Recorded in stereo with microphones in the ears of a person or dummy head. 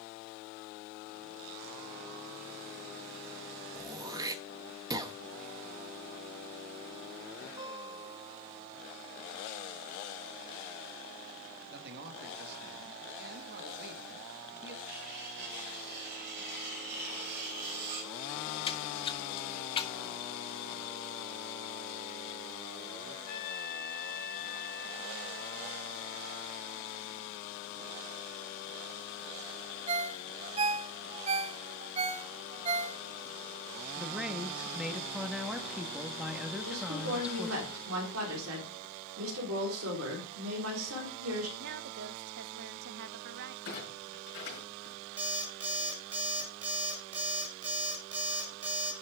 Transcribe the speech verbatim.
Nothing off it just now. Yeah, probably. Yeah. The raids made upon our people by other Just tribes before we left, my father said, Mister Bolsover, may my son hear... Now the ghost has learned to have a variety.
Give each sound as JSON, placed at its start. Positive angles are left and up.
{"t": 3.8, "sound": "throat clearing", "side_deg": -25, "distance_m": 0.9}
{"t": 7.6, "sound": "a guitar", "side_deg": -30, "distance_m": 2.0}
{"t": 11.7, "sound": "a man speaking", "side_deg": -60, "distance_m": 1.4}
{"t": 14.9, "sound": "cutlery clinking", "side_deg": -65, "distance_m": 3.5}
{"t": 18.7, "sound": "a splash", "side_deg": 35, "distance_m": 0.7}
{"t": 23.2, "sound": "a trumpet", "side_deg": 85, "distance_m": 4.0}
{"t": 29.9, "sound": "a ringtone", "side_deg": -35, "distance_m": 0.7}
{"t": 34.0, "sound": "a woman speaking", "side_deg": -5, "distance_m": 1.4}
{"t": 36.6, "sound": "a woman speaking", "side_deg": -85, "distance_m": 3.5}
{"t": 41.6, "sound": "a woman speaking", "side_deg": -55, "distance_m": 0.7}
{"t": 43.6, "sound": "a clunk", "side_deg": 60, "distance_m": 5.0}
{"t": 45.2, "sound": "an alarm clock", "side_deg": -35, "distance_m": 2.0}